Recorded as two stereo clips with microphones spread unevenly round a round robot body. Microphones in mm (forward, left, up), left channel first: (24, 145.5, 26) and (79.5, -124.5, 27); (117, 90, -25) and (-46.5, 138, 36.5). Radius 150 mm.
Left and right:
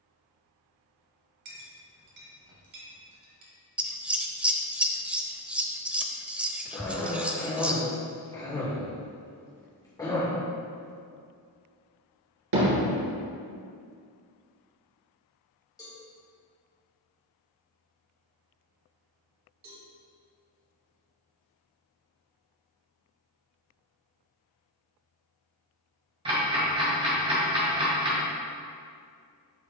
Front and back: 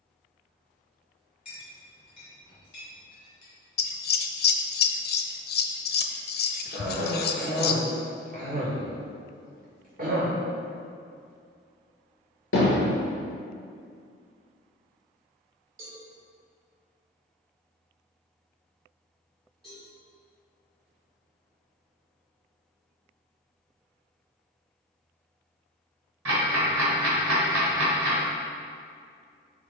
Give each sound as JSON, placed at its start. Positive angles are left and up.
{"t": 1.4, "sound": "a clink", "azimuth_deg": -75, "distance_m": 1.6}
{"t": 3.8, "sound": "scissors", "azimuth_deg": 10, "distance_m": 0.5}
{"t": 6.7, "sound": "a cough", "azimuth_deg": 165, "distance_m": 1.4}
{"t": 12.5, "sound": "hammering", "azimuth_deg": -60, "distance_m": 1.9}
{"t": 15.8, "sound": "a cowbell", "azimuth_deg": 175, "distance_m": 1.6}
{"t": 19.6, "sound": "a cowbell", "azimuth_deg": -95, "distance_m": 2.0}
{"t": 26.2, "sound": "ticking", "azimuth_deg": -150, "distance_m": 1.9}